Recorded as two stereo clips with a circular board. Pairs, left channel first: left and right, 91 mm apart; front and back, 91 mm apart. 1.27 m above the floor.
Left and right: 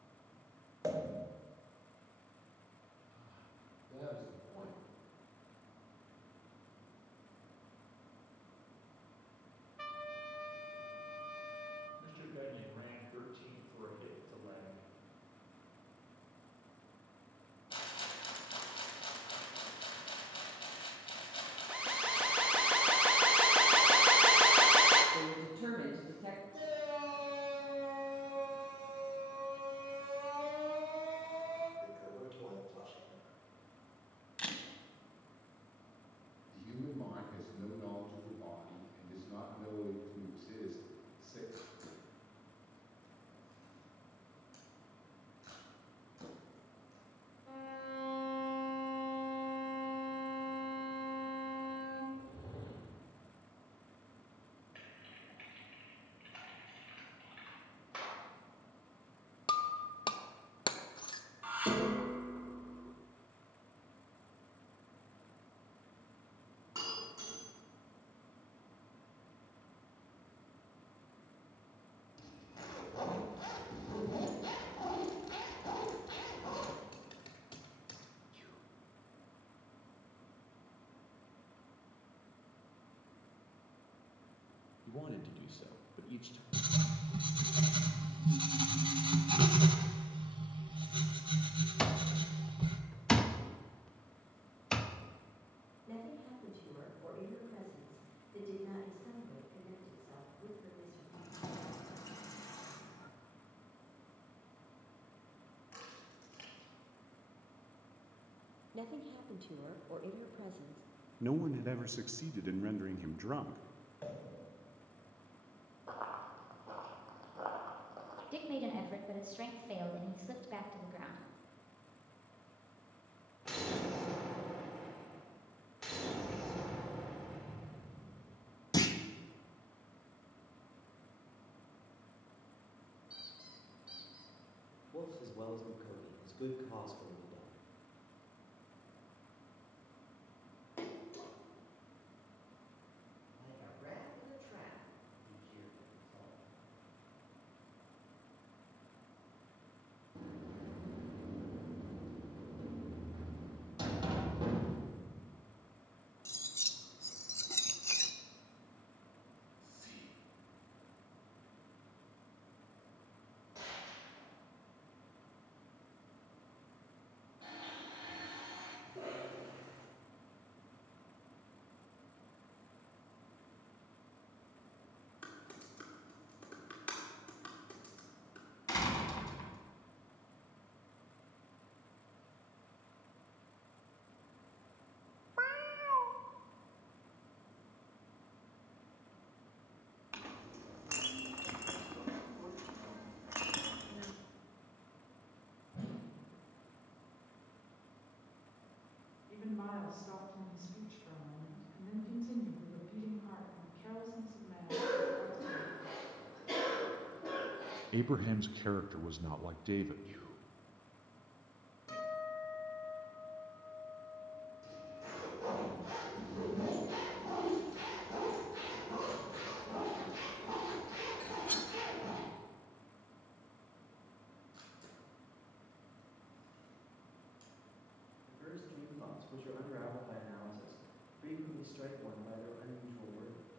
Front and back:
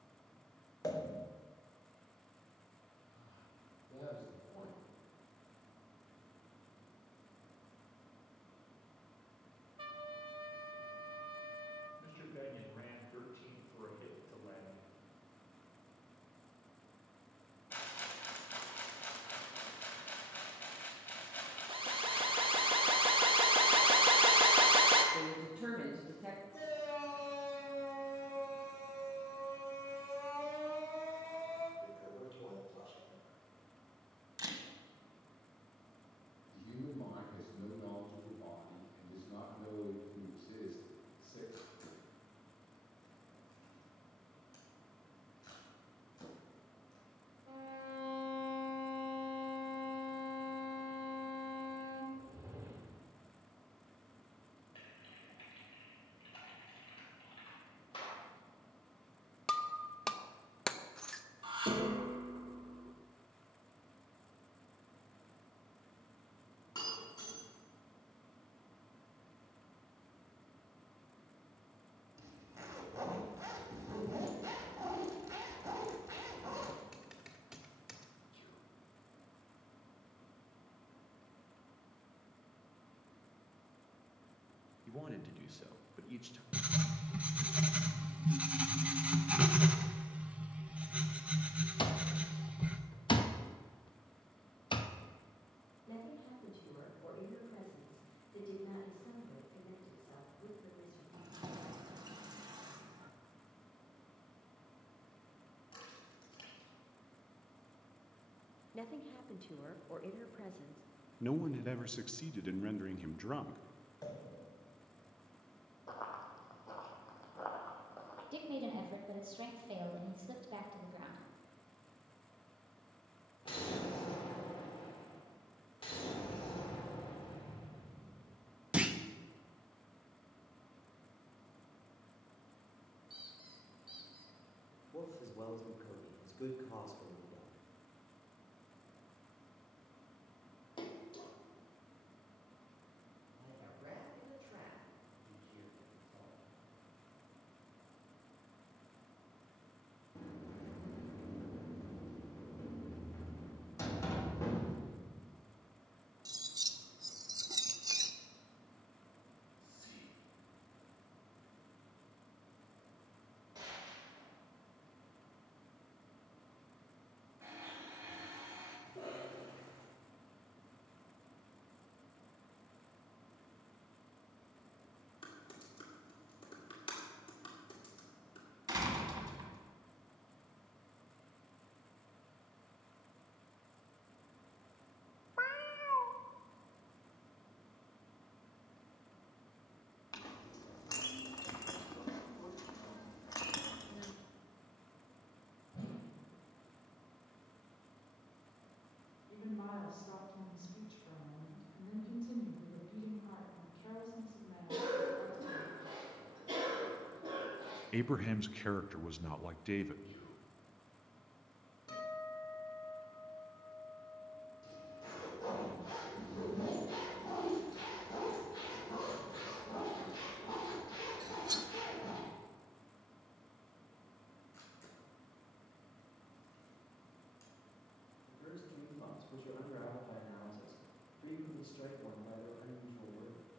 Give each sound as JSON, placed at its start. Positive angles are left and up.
{"t": 0.8, "sound": "a pop", "azimuth_deg": -40, "distance_m": 1.0}
{"t": 3.1, "sound": "a man speaking", "azimuth_deg": -15, "distance_m": 6.0}
{"t": 9.8, "sound": "a trumpet", "azimuth_deg": 180, "distance_m": 1.0}
{"t": 12.0, "sound": "a man speaking", "azimuth_deg": -60, "distance_m": 4.0}
{"t": 17.7, "sound": "a rattle", "azimuth_deg": 65, "distance_m": 1.9}
{"t": 21.7, "sound": "an alarm", "azimuth_deg": -165, "distance_m": 1.2}
{"t": 25.1, "sound": "a woman speaking", "azimuth_deg": -105, "distance_m": 1.8}
{"t": 26.5, "sound": "a shout", "azimuth_deg": -60, "distance_m": 3.5}
{"t": 31.8, "sound": "a toilet flushing", "azimuth_deg": -5, "distance_m": 4.0}
{"t": 34.4, "sound": "a camera shutter", "azimuth_deg": 160, "distance_m": 1.5}
{"t": 36.5, "sound": "a man speaking", "azimuth_deg": 10, "distance_m": 5.0}
{"t": 41.5, "sound": "a camera shutter", "azimuth_deg": -40, "distance_m": 4.0}
{"t": 47.5, "sound": "a violin", "azimuth_deg": 180, "distance_m": 3.0}
{"t": 52.1, "sound": "a whoosh", "azimuth_deg": 125, "distance_m": 1.7}
{"t": 54.8, "sound": "typing on a keyboard", "azimuth_deg": -10, "distance_m": 3.5}
{"t": 59.5, "sound": "breaking glass", "azimuth_deg": 80, "distance_m": 0.6}
{"t": 61.4, "sound": "dishes clattering", "azimuth_deg": -160, "distance_m": 1.3}
{"t": 66.8, "sound": "breaking glass", "azimuth_deg": -40, "distance_m": 5.5}
{"t": 72.2, "sound": "a zipper", "azimuth_deg": 125, "distance_m": 1.9}
{"t": 76.9, "sound": "typing on a keyboard", "azimuth_deg": 95, "distance_m": 1.5}
{"t": 78.3, "sound": "whispering", "azimuth_deg": -10, "distance_m": 1.4}
{"t": 84.9, "sound": "a man speaking", "azimuth_deg": 90, "distance_m": 1.0}
{"t": 86.5, "sound": "writing", "azimuth_deg": -105, "distance_m": 0.7}
{"t": 91.8, "sound": "an alarm clock", "azimuth_deg": 10, "distance_m": 0.8}
{"t": 95.9, "sound": "a woman speaking", "azimuth_deg": -25, "distance_m": 5.5}
{"t": 101.1, "sound": "keys jangling", "azimuth_deg": 140, "distance_m": 1.1}
{"t": 105.7, "sound": "a crack", "azimuth_deg": 20, "distance_m": 6.0}
{"t": 108.7, "sound": "a woman speaking", "azimuth_deg": -80, "distance_m": 1.0}
{"t": 111.2, "sound": "a man speaking", "azimuth_deg": -75, "distance_m": 0.6}
{"t": 114.0, "sound": "a pop", "azimuth_deg": 25, "distance_m": 1.6}
{"t": 115.9, "sound": "running footsteps", "azimuth_deg": -20, "distance_m": 2.0}
{"t": 118.3, "sound": "a woman speaking", "azimuth_deg": -165, "distance_m": 2.0}
{"t": 123.5, "sound": "an explosion", "azimuth_deg": 5, "distance_m": 2.0}
{"t": 128.7, "sound": "a clunk", "azimuth_deg": 110, "distance_m": 0.7}
{"t": 133.1, "sound": "a squeak", "azimuth_deg": -170, "distance_m": 1.6}
{"t": 134.9, "sound": "a man speaking", "azimuth_deg": 55, "distance_m": 1.8}
{"t": 140.8, "sound": "a splash", "azimuth_deg": 25, "distance_m": 1.1}
{"t": 143.3, "sound": "a man speaking", "azimuth_deg": -150, "distance_m": 4.0}
{"t": 150.2, "sound": "a sliding door", "azimuth_deg": -55, "distance_m": 2.0}
{"t": 156.2, "sound": "cutlery clinking", "azimuth_deg": 145, "distance_m": 0.5}
{"t": 159.2, "sound": "whispering", "azimuth_deg": -25, "distance_m": 6.5}
{"t": 163.6, "sound": "a gunshot", "azimuth_deg": -140, "distance_m": 4.0}
{"t": 167.4, "sound": "a blender", "azimuth_deg": -120, "distance_m": 5.0}
{"t": 168.9, "sound": "a cough", "azimuth_deg": -35, "distance_m": 5.5}
{"t": 175.2, "sound": "typing on a keyboard", "azimuth_deg": 15, "distance_m": 2.0}
{"t": 178.7, "sound": "a door slam", "azimuth_deg": 140, "distance_m": 2.0}
{"t": 185.4, "sound": "a cat meowing", "azimuth_deg": -50, "distance_m": 0.6}
{"t": 190.1, "sound": "a clink", "azimuth_deg": -35, "distance_m": 1.0}
{"t": 195.7, "sound": "a whoosh", "azimuth_deg": 35, "distance_m": 3.0}
{"t": 199.3, "sound": "a woman speaking", "azimuth_deg": 20, "distance_m": 4.0}
{"t": 204.7, "sound": "a cough", "azimuth_deg": 170, "distance_m": 2.5}
{"t": 207.9, "sound": "a man speaking", "azimuth_deg": -85, "distance_m": 0.5}
{"t": 210.1, "sound": "whispering", "azimuth_deg": -10, "distance_m": 0.5}
{"t": 211.9, "sound": "a guitar", "azimuth_deg": 35, "distance_m": 3.0}
{"t": 214.6, "sound": "a zipper", "azimuth_deg": -35, "distance_m": 5.5}
{"t": 221.2, "sound": "cutlery clinking", "azimuth_deg": 155, "distance_m": 0.7}
{"t": 224.5, "sound": "a camera shutter", "azimuth_deg": -60, "distance_m": 3.0}
{"t": 228.3, "sound": "a man speaking", "azimuth_deg": -20, "distance_m": 3.0}